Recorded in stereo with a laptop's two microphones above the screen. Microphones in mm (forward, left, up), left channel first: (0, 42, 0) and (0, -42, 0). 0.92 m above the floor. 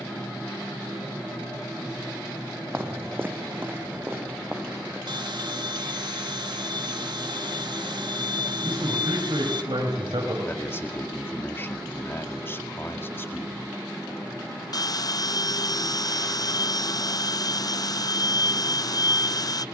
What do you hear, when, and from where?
2.7 s footsteps: 25° right (ahead or behind), 2.5 m; by 5.0 s 20° right (ahead or behind), 3.5 m
5.1 s a bell: 65° right (ahead or behind), 1.3 m
8.6 s a man speaking: 80° right, 5 m
10.4 s a man speaking: 30° left (ahead or behind), 2.0 m
14.7 s a bell: 50° left (ahead or behind), 0.5 m